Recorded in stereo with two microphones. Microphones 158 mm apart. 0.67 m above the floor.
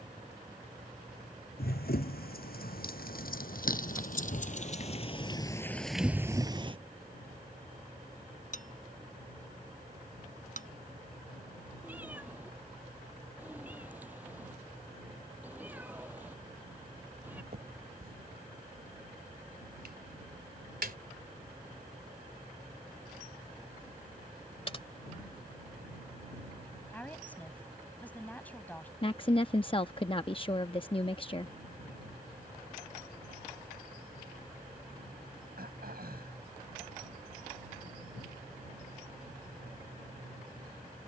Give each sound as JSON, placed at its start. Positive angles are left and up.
{"t": 1.6, "sound": "running footsteps", "side_deg": 75}
{"t": 8.5, "sound": "a bell", "side_deg": 55}
{"t": 11.8, "sound": "a cat meowing", "side_deg": -10}
{"t": 17.5, "sound": "a finger snap", "side_deg": -80}
{"t": 20.8, "sound": "a snare drum", "side_deg": -75}
{"t": 24.7, "sound": "typing on a keyboard", "side_deg": 35}
{"t": 26.9, "sound": "a woman speaking", "side_deg": 10}
{"t": 29.0, "sound": "a woman speaking", "side_deg": 35}
{"t": 35.6, "sound": "throat clearing", "side_deg": -75}